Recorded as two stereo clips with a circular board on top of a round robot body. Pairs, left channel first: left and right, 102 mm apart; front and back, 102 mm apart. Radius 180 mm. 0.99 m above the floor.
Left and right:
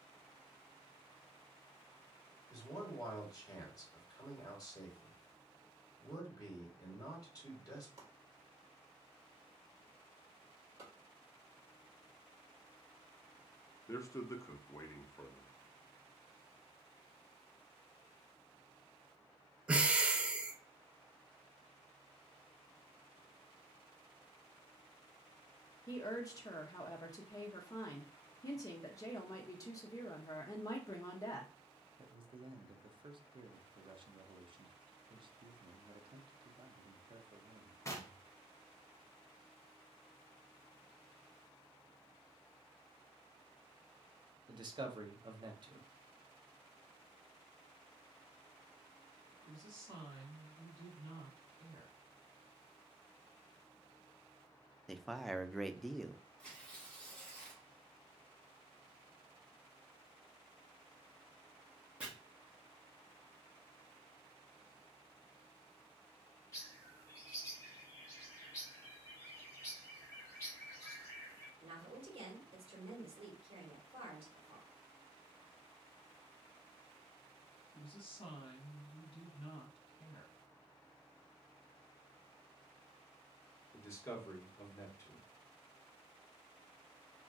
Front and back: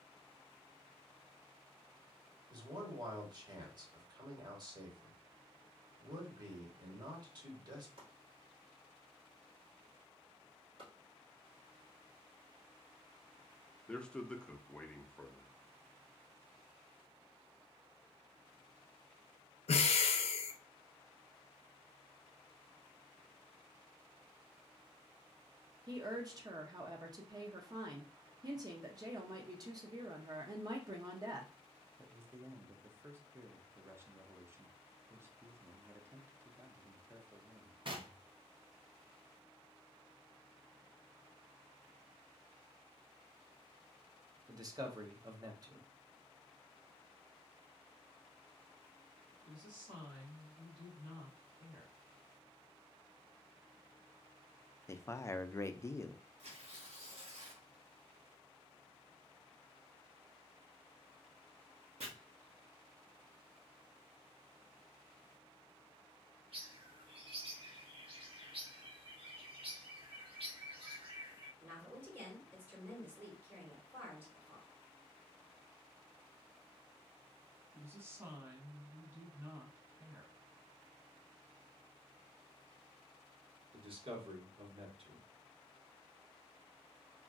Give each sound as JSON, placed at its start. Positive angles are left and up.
{"t": 2.5, "sound": "a man speaking", "azimuth_deg": 140, "distance_m": 1.5}
{"t": 8.0, "sound": "chopping", "azimuth_deg": -150, "distance_m": 2.0}
{"t": 13.9, "sound": "a man speaking", "azimuth_deg": 75, "distance_m": 0.7}
{"t": 19.7, "sound": "breathing", "azimuth_deg": -10, "distance_m": 0.5}
{"t": 25.9, "sound": "a woman speaking", "azimuth_deg": 135, "distance_m": 0.7}
{"t": 32.0, "sound": "a man speaking", "azimuth_deg": -115, "distance_m": 0.8}
{"t": 37.9, "sound": "knocking", "azimuth_deg": 150, "distance_m": 0.8}
{"t": 44.5, "sound": "a man speaking", "azimuth_deg": -130, "distance_m": 0.9}
{"t": 49.4, "sound": "a woman speaking", "azimuth_deg": -140, "distance_m": 2.0}
{"t": 54.9, "sound": "a man speaking", "azimuth_deg": 5, "distance_m": 0.5}
{"t": 56.4, "sound": "tearing paper", "azimuth_deg": 170, "distance_m": 1.2}
{"t": 62.0, "sound": "chopping", "azimuth_deg": -170, "distance_m": 1.1}
{"t": 66.5, "sound": "a bird", "azimuth_deg": 150, "distance_m": 1.2}
{"t": 71.6, "sound": "a woman speaking", "azimuth_deg": -110, "distance_m": 1.7}
{"t": 77.7, "sound": "a woman speaking", "azimuth_deg": 115, "distance_m": 1.1}
{"t": 83.7, "sound": "a man speaking", "azimuth_deg": 150, "distance_m": 1.2}